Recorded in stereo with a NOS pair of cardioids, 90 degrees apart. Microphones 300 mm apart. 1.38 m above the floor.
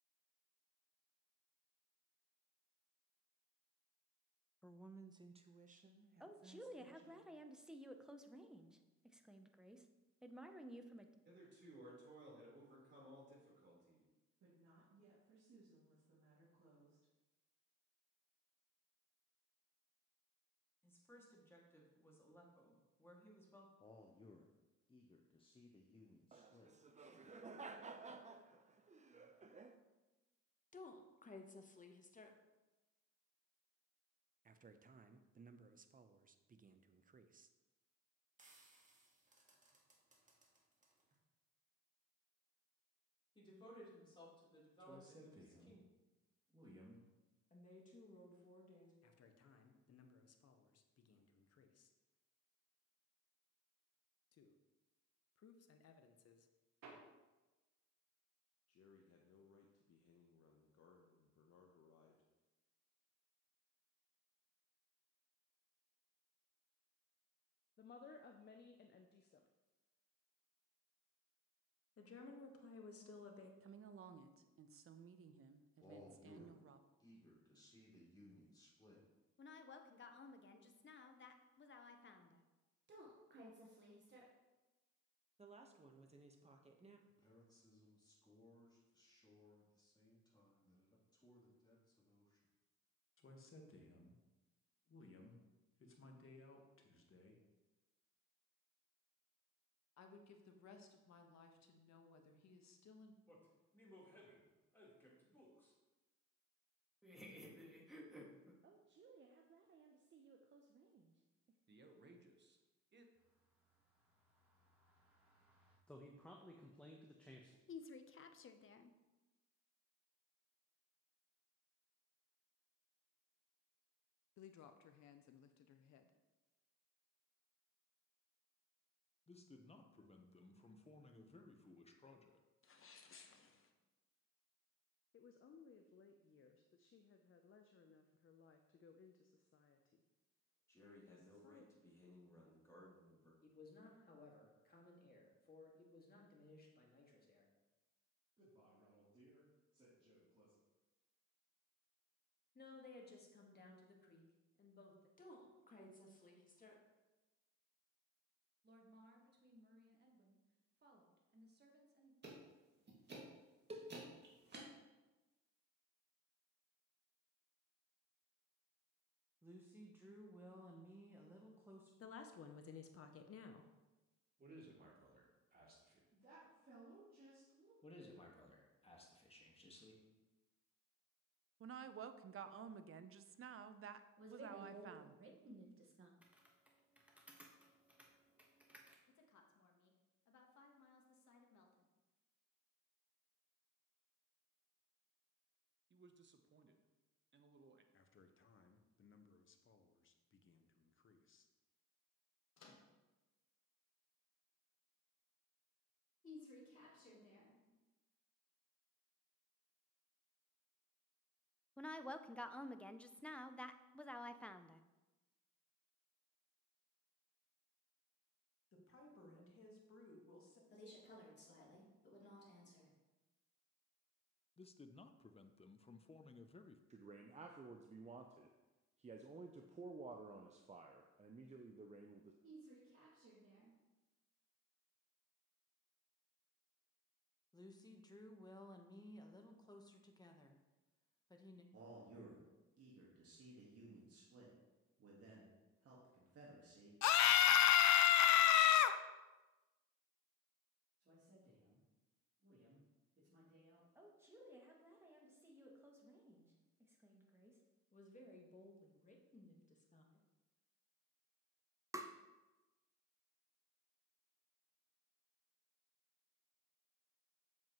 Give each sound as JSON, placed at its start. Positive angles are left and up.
{"t": 4.6, "sound": "a woman speaking", "azimuth_deg": 5, "distance_m": 0.6}
{"t": 6.2, "sound": "a woman speaking", "azimuth_deg": 0, "distance_m": 0.8}
{"t": 11.2, "sound": "a man speaking", "azimuth_deg": -35, "distance_m": 4.0}
{"t": 14.4, "sound": "a woman speaking", "azimuth_deg": -60, "distance_m": 2.5}
{"t": 20.8, "sound": "a woman speaking", "azimuth_deg": 10, "distance_m": 2.5}
{"t": 23.8, "sound": "a man speaking", "azimuth_deg": 20, "distance_m": 0.7}
{"t": 26.3, "sound": "laughter", "azimuth_deg": -25, "distance_m": 0.6}
{"t": 30.7, "sound": "a woman speaking", "azimuth_deg": 25, "distance_m": 1.1}
{"t": 34.5, "sound": "a man speaking", "azimuth_deg": -30, "distance_m": 0.7}
{"t": 38.4, "sound": "frying", "azimuth_deg": -25, "distance_m": 1.7}
{"t": 43.4, "sound": "a woman speaking", "azimuth_deg": 15, "distance_m": 4.0}
{"t": 44.8, "sound": "a man speaking", "azimuth_deg": -15, "distance_m": 2.5}
{"t": 47.5, "sound": "a woman speaking", "azimuth_deg": 25, "distance_m": 2.5}
{"t": 49.0, "sound": "a man speaking", "azimuth_deg": 60, "distance_m": 1.0}
{"t": 54.3, "sound": "a man speaking", "azimuth_deg": 55, "distance_m": 0.8}
{"t": 56.8, "sound": "hammering", "azimuth_deg": -65, "distance_m": 1.5}
{"t": 58.7, "sound": "a man speaking", "azimuth_deg": 55, "distance_m": 0.9}
{"t": 67.8, "sound": "a woman speaking", "azimuth_deg": 35, "distance_m": 0.6}
{"t": 72.0, "sound": "a woman speaking", "azimuth_deg": 50, "distance_m": 1.5}
{"t": 73.6, "sound": "a woman speaking", "azimuth_deg": -50, "distance_m": 0.8}
{"t": 75.8, "sound": "a man speaking", "azimuth_deg": 15, "distance_m": 3.0}
{"t": 79.4, "sound": "a woman speaking", "azimuth_deg": 40, "distance_m": 1.0}
{"t": 82.9, "sound": "a woman speaking", "azimuth_deg": -35, "distance_m": 1.3}
{"t": 85.4, "sound": "a woman speaking", "azimuth_deg": -20, "distance_m": 1.3}
{"t": 87.1, "sound": "a man speaking", "azimuth_deg": 15, "distance_m": 3.0}
{"t": 93.2, "sound": "a man speaking", "azimuth_deg": 45, "distance_m": 1.6}
{"t": 100.0, "sound": "a woman speaking", "azimuth_deg": 65, "distance_m": 1.3}
{"t": 103.3, "sound": "a man speaking", "azimuth_deg": 5, "distance_m": 4.0}
{"t": 107.0, "sound": "laughter", "azimuth_deg": 0, "distance_m": 2.0}
{"t": 108.6, "sound": "a woman speaking", "azimuth_deg": -40, "distance_m": 0.7}
{"t": 111.7, "sound": "a man speaking", "azimuth_deg": -35, "distance_m": 1.3}
{"t": 113.2, "sound": "a bird", "azimuth_deg": -5, "distance_m": 3.5}
{"t": 115.9, "sound": "a man speaking", "azimuth_deg": 5, "distance_m": 0.9}
{"t": 117.7, "sound": "a woman speaking", "azimuth_deg": 40, "distance_m": 0.8}
{"t": 124.4, "sound": "a woman speaking", "azimuth_deg": 70, "distance_m": 0.6}
{"t": 129.3, "sound": "a man speaking", "azimuth_deg": 20, "distance_m": 1.1}
{"t": 132.6, "sound": "a sneeze", "azimuth_deg": 45, "distance_m": 1.1}
{"t": 135.1, "sound": "a woman speaking", "azimuth_deg": 45, "distance_m": 0.7}
{"t": 140.7, "sound": "a man speaking", "azimuth_deg": 10, "distance_m": 3.0}
{"t": 143.4, "sound": "a man speaking", "azimuth_deg": 30, "distance_m": 2.0}
{"t": 148.4, "sound": "a man speaking", "azimuth_deg": -20, "distance_m": 3.0}
{"t": 152.6, "sound": "a woman speaking", "azimuth_deg": 35, "distance_m": 1.6}
{"t": 155.2, "sound": "a woman speaking", "azimuth_deg": 25, "distance_m": 2.0}
{"t": 158.6, "sound": "a woman speaking", "azimuth_deg": -35, "distance_m": 1.7}
{"t": 162.2, "sound": "ticking", "azimuth_deg": -35, "distance_m": 2.0}
{"t": 163.7, "sound": "a cowbell", "azimuth_deg": -20, "distance_m": 1.0}
{"t": 169.4, "sound": "a woman speaking", "azimuth_deg": -5, "distance_m": 1.1}
{"t": 172.0, "sound": "a woman speaking", "azimuth_deg": 50, "distance_m": 0.7}
{"t": 174.4, "sound": "a man speaking", "azimuth_deg": -30, "distance_m": 3.0}
{"t": 176.1, "sound": "a woman speaking", "azimuth_deg": -30, "distance_m": 2.5}
{"t": 177.8, "sound": "a man speaking", "azimuth_deg": 20, "distance_m": 1.7}
{"t": 181.6, "sound": "a woman speaking", "azimuth_deg": -45, "distance_m": 0.6}
{"t": 184.2, "sound": "a woman speaking", "azimuth_deg": -45, "distance_m": 1.6}
{"t": 186.2, "sound": "typing on a keyboard", "azimuth_deg": -5, "distance_m": 1.3}
{"t": 189.1, "sound": "a woman speaking", "azimuth_deg": 70, "distance_m": 1.4}
{"t": 195.9, "sound": "a man speaking", "azimuth_deg": -40, "distance_m": 1.0}
{"t": 197.9, "sound": "a man speaking", "azimuth_deg": 45, "distance_m": 0.9}
{"t": 202.6, "sound": "a microwave", "azimuth_deg": 60, "distance_m": 1.5}
{"t": 206.2, "sound": "a woman speaking", "azimuth_deg": 25, "distance_m": 3.0}
{"t": 211.8, "sound": "a woman speaking", "azimuth_deg": 5, "distance_m": 0.5}
{"t": 218.7, "sound": "a woman speaking", "azimuth_deg": 45, "distance_m": 2.0}
{"t": 220.7, "sound": "a woman speaking", "azimuth_deg": 35, "distance_m": 3.5}
{"t": 224.6, "sound": "a man speaking", "azimuth_deg": 20, "distance_m": 0.6}
{"t": 226.9, "sound": "a man speaking", "azimuth_deg": -25, "distance_m": 0.6}
{"t": 232.4, "sound": "a woman speaking", "azimuth_deg": -45, "distance_m": 2.5}
{"t": 237.5, "sound": "a woman speaking", "azimuth_deg": 15, "distance_m": 1.1}
{"t": 241.7, "sound": "a man speaking", "azimuth_deg": -50, "distance_m": 1.8}
{"t": 247.0, "sound": "a scream", "azimuth_deg": 70, "distance_m": 0.6}
{"t": 251.0, "sound": "a man speaking", "azimuth_deg": -35, "distance_m": 3.0}
{"t": 253.9, "sound": "a woman speaking", "azimuth_deg": -10, "distance_m": 2.0}
{"t": 257.9, "sound": "a woman speaking", "azimuth_deg": 25, "distance_m": 1.5}
{"t": 261.9, "sound": "tapping", "azimuth_deg": -10, "distance_m": 0.6}